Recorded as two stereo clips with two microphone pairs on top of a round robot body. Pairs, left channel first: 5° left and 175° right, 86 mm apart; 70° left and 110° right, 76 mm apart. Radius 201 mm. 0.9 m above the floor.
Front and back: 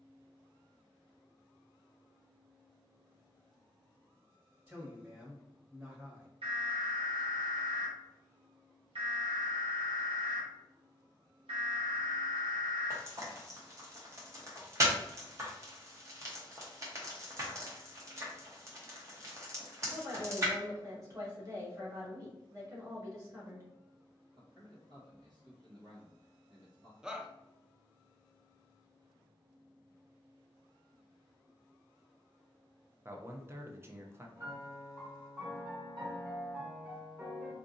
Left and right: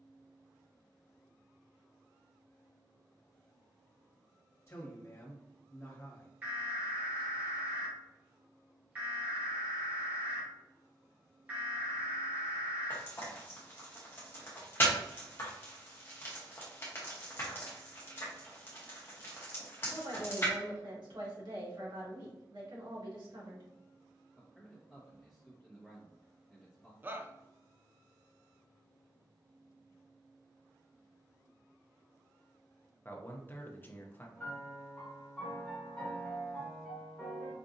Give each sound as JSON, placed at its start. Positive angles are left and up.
{"t": 4.7, "sound": "a man speaking", "azimuth_deg": 125, "distance_m": 1.3}
{"t": 6.4, "sound": "an alarm", "azimuth_deg": 180, "distance_m": 0.8}
{"t": 12.9, "sound": "frying", "azimuth_deg": 130, "distance_m": 0.8}
{"t": 19.9, "sound": "a woman speaking", "azimuth_deg": -125, "distance_m": 1.7}
{"t": 24.4, "sound": "a man speaking", "azimuth_deg": 165, "distance_m": 1.1}
{"t": 27.0, "sound": "a shout", "azimuth_deg": -100, "distance_m": 0.7}
{"t": 33.0, "sound": "a man speaking", "azimuth_deg": 125, "distance_m": 0.7}
{"t": 34.4, "sound": "a piano", "azimuth_deg": 145, "distance_m": 1.0}